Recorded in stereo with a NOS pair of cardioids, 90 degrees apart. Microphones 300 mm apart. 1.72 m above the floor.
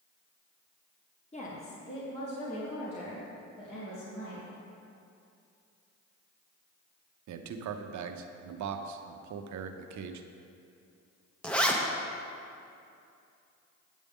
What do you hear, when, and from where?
1.3 s a woman speaking: 20° left, 1.6 m; by 4.5 s 75° left, 4 m
7.3 s a man speaking: 70° right, 0.8 m
11.4 s a zipper: 5° left, 1.0 m